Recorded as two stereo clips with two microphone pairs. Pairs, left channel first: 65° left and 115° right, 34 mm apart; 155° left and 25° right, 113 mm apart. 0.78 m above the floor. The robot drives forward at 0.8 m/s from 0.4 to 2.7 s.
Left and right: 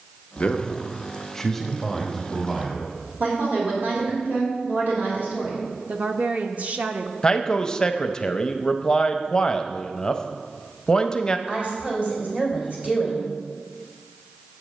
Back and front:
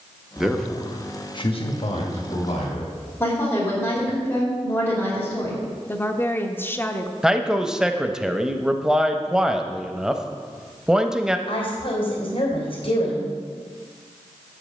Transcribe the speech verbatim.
Therefore, choosing a five is reliable. My father would neither confirm nor deny the story. The barbarians shouted. Tycho's secretary replied quietly enough, pointing at... I suppose it was nobody's doing.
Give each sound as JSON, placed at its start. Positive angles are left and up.
{"t": 0.4, "sound": "a man speaking", "azimuth_deg": 55, "distance_m": 0.8}
{"t": 3.2, "sound": "a woman speaking", "azimuth_deg": -135, "distance_m": 3.0}
{"t": 5.9, "sound": "a woman speaking", "azimuth_deg": -140, "distance_m": 0.7}
{"t": 7.2, "sound": "a man speaking", "azimuth_deg": 45, "distance_m": 0.5}
{"t": 11.5, "sound": "a woman speaking", "azimuth_deg": -170, "distance_m": 3.0}